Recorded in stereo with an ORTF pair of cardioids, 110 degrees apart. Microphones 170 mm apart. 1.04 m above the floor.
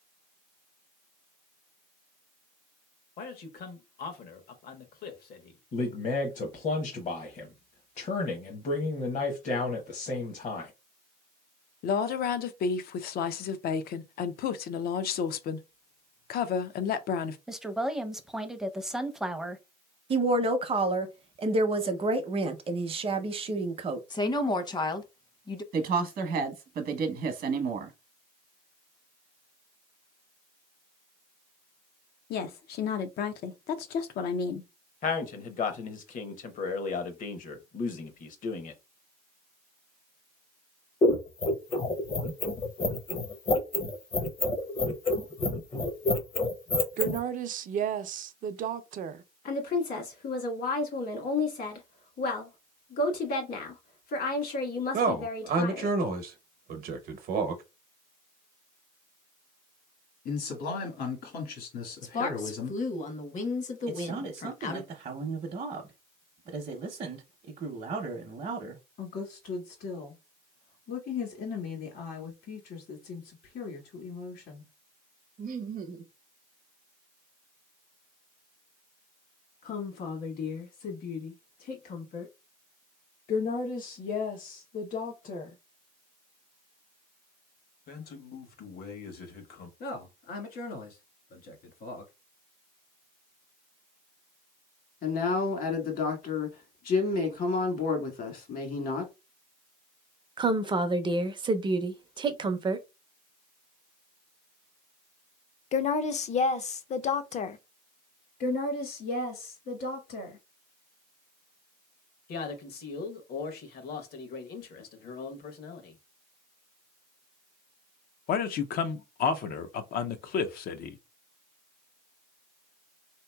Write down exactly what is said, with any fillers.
Why don't you come oftener up on the cliff, said he. Ligmagte plunged by him, turning and bringing the knife down at the same time. Lard a round of beef with slices of bacon and put in a large saucepan. Cover and let brown. Mister Williams pointed at the sunflower. He wore no collar, and there was a great rent in his shabby shooting coat. Say no more, child. You d- They tossed their heads, but they didn't hiss any more. Yes, she nodded brightly. That's just what I mean. Harrington had gotten his king temporarily out of danger, losing a piece doing it. Bernardus, yes, the doctor. And the princess, who was a wise woman, only said, well, go to bed now, for I am sure you must no, be very tired. I'm a journalist, objected Fogg. In sublime unconsciousness of Sparks heroism, flew on the wings of the it wind. It sounded something like the howling of a dog, but as they listened, it grew louder and louder. Auguste stood still, looking his enemy in the eye with features that seemed superior to emotion. Come, father dear, said Beauty, take comfort. Bernardus, yes, the doctor. Phantom moved away as it had come. No, I'm a journalist, objected Fogg. And now, added the doctor, Jim may come on board with us, may he not? Come, father dear, said Beauty, take comfort. Bernardus, yes, the doctor. Bernardus, yes, the doctor. She either concealed, or she had lost any great interest in her own personality. Why don't you come oftener up on the cliff, said he.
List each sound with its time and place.
3.2 s a man speaking: 70° left, 1.1 m
5.7 s a man speaking: 50° left, 0.9 m
11.8 s a woman speaking: 65° left, 0.5 m
17.5 s a woman speaking: 5° right, 0.6 m
20.1 s a woman speaking: 35° right, 0.7 m
24.1 s a woman speaking: 25° left, 0.7 m
25.7 s a woman speaking: 60° right, 1.0 m
32.3 s a woman speaking: 70° left, 0.6 m
35.0 s a man speaking: 55° left, 0.9 m
41.0 s scissors: 30° left, 0.7 m
47.0 s a woman speaking: 50° right, 0.5 m
49.5 s a woman speaking: 60° left, 1.4 m
54.9 s a man speaking: 65° right, 0.8 m
60.2 s a man speaking: 65° left, 1.7 m
62.0 s a woman speaking: 50° left, 1.0 m
63.9 s a man speaking: 40° right, 0.7 m
69.0 s a woman speaking: 65° left, 1.5 m
75.4 s laughter: 55° right, 0.9 m
79.6 s a woman speaking: 60° left, 1.2 m
83.3 s a woman speaking: 55° left, 0.8 m
87.9 s a man speaking: 70° left, 1.2 m
89.8 s a man speaking: 65° left, 1.7 m
95.0 s a man speaking: 60° left, 1.4 m
100.4 s a woman speaking: 30° right, 0.5 m
105.7 s a woman speaking: 45° left, 0.5 m
108.4 s a woman speaking: 65° left, 1.6 m
112.3 s a man speaking: 65° left, 1.1 m
118.3 s a man speaking: 65° left, 0.5 m